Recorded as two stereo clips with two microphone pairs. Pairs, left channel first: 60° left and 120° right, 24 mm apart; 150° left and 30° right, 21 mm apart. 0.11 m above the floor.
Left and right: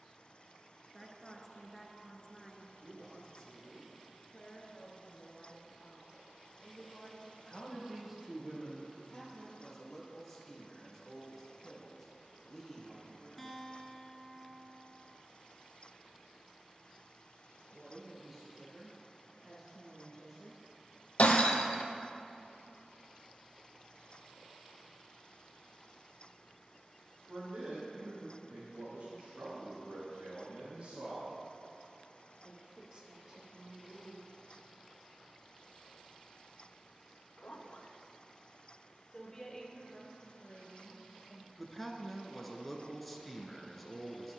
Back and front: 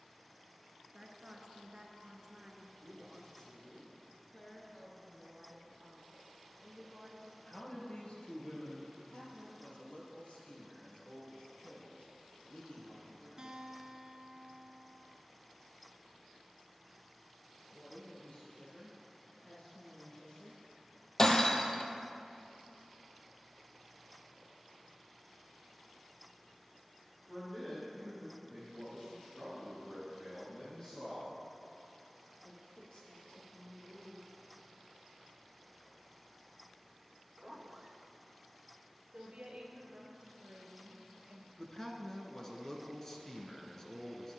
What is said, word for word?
Dark Fox in Dark Fox Nine. You want to see her helping the wife um, in the morning. How did these two women have met as a local schemers holds killers leaking on the ground? Lori and Mister Clifford. That's Pam and Tracy. For a minute, you didn't think what was the trouble with Redtail, and then you saw. They fixed that to find you. Sylvia ate her breakfast already. The Packnet was a local schemer as old as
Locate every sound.
0.9 s a woman speaking: 25° right, 1.2 m
2.8 s a man speaking: 175° left, 3 m
4.3 s a woman speaking: 100° left, 1.6 m
7.4 s a man speaking: 160° left, 2 m
8.9 s a man speaking: 140° left, 3 m
13.4 s a guitar: 20° right, 0.9 m
17.7 s a woman speaking: 160° left, 1.9 m
21.2 s breaking glass: 80° left, 1.0 m
27.3 s a man speaking: 150° right, 3.5 m
32.4 s a woman speaking: 170° right, 2.5 m
37.4 s a zipper: 55° left, 1.5 m
39.1 s a woman speaking: 5° right, 2.0 m
41.6 s a man speaking: 140° left, 1.1 m